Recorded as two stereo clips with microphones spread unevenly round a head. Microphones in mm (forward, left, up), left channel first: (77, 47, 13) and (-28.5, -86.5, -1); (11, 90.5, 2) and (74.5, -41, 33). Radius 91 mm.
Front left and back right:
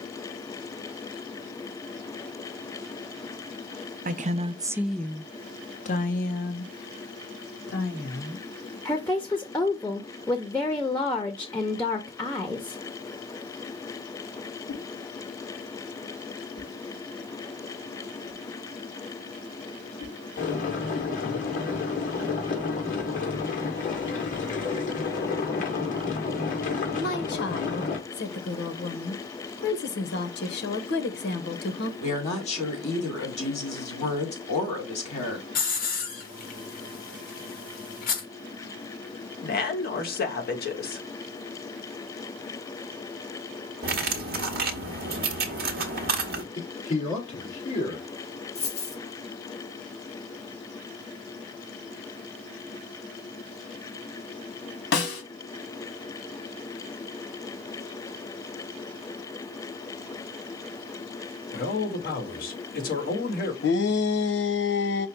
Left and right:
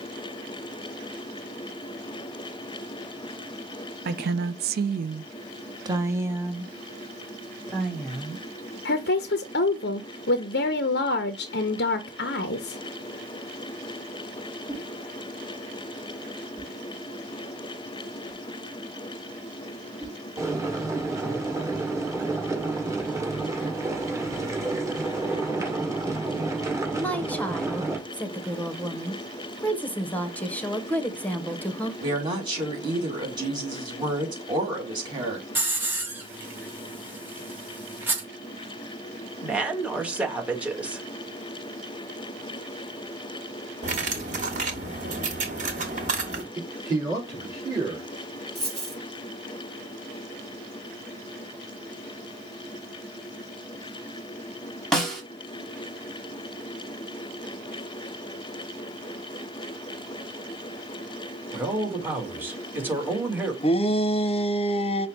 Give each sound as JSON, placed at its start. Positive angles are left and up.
{"t": 4.0, "sound": "a woman speaking", "azimuth_deg": -95, "distance_m": 0.6}
{"t": 8.8, "sound": "a woman speaking", "azimuth_deg": 135, "distance_m": 0.5}
{"t": 14.7, "sound": "a whoosh", "azimuth_deg": 25, "distance_m": 4.0}
{"t": 20.4, "sound": "boiling", "azimuth_deg": 5, "distance_m": 2.0}
{"t": 27.0, "sound": "a woman speaking", "azimuth_deg": 45, "distance_m": 1.0}
{"t": 32.0, "sound": "a woman speaking", "azimuth_deg": 0, "distance_m": 2.5}
{"t": 35.5, "sound": "a hiss", "azimuth_deg": 15, "distance_m": 1.9}
{"t": 39.4, "sound": "a woman speaking", "azimuth_deg": 20, "distance_m": 1.4}
{"t": 43.8, "sound": "cutlery clinking", "azimuth_deg": -100, "distance_m": 1.1}
{"t": 46.5, "sound": "a man speaking", "azimuth_deg": 0, "distance_m": 3.5}
{"t": 48.5, "sound": "a dropped coin", "azimuth_deg": 25, "distance_m": 4.0}
{"t": 54.9, "sound": "a snare drum", "azimuth_deg": 30, "distance_m": 2.0}
{"t": 61.5, "sound": "a man speaking", "azimuth_deg": 15, "distance_m": 1.7}
{"t": 63.6, "sound": "a shout", "azimuth_deg": 75, "distance_m": 0.7}